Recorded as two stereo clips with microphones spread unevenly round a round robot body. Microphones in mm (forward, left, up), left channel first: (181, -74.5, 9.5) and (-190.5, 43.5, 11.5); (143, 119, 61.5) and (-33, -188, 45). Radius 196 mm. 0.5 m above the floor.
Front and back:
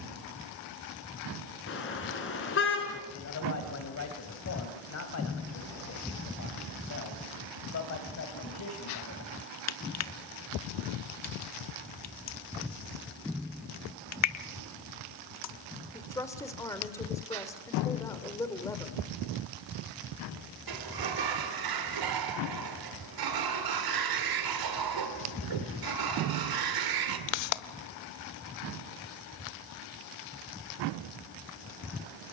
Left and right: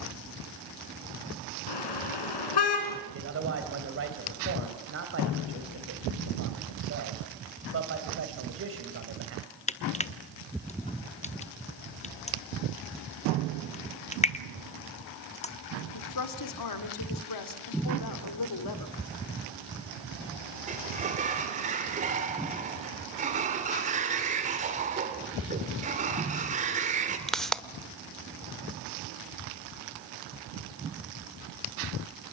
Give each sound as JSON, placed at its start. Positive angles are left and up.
{"t": 1.7, "sound": "a car horn", "azimuth_deg": 45, "distance_m": 3.5}
{"t": 3.1, "sound": "a man speaking", "azimuth_deg": -70, "distance_m": 2.5}
{"t": 9.7, "sound": "crushing", "azimuth_deg": -5, "distance_m": 1.1}
{"t": 15.9, "sound": "a woman speaking", "azimuth_deg": 65, "distance_m": 2.0}
{"t": 20.7, "sound": "a sliding door", "azimuth_deg": 175, "distance_m": 2.0}
{"t": 27.3, "sound": "a pop", "azimuth_deg": -30, "distance_m": 1.0}